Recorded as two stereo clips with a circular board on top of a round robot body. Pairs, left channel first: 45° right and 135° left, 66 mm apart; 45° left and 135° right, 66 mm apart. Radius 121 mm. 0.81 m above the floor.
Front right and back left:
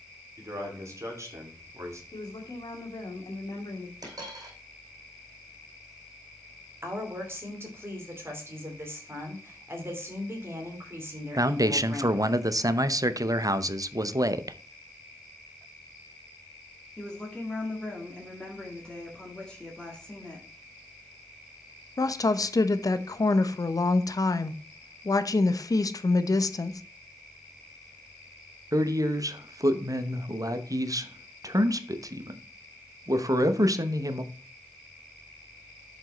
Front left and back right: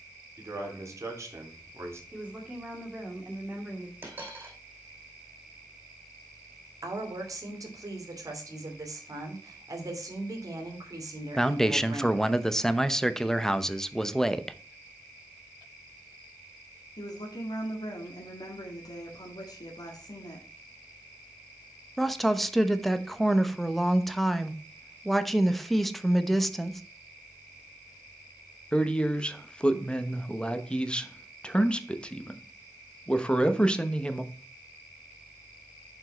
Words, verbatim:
Either I misjudged him, or he's... He was looking around the room and remembering the... Our work seemed to please the trustees of this fund, as they soon began increasing their... Foundation for one of the semicircular houses was laid. He was looking around the room and remembering the day upon which he had last seen it. Rostov stood at that corner for a long time, watching the feast from a distance. Courtiers, footmen, lackeys, turnspits even, were forever sending him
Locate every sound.
0.4 s a man speaking: straight behind, 3.5 m; by 2.0 s 175° left, 2.5 m
2.1 s a woman speaking: 60° right, 1.9 m
4.0 s a dropped coin: 165° left, 4 m
6.8 s a woman speaking: 170° right, 3 m
11.4 s a man speaking: 125° left, 0.8 m
17.0 s a woman speaking: 30° left, 2 m
22.0 s a woman speaking: 45° right, 1.0 m
28.7 s a man speaking: 120° left, 1.1 m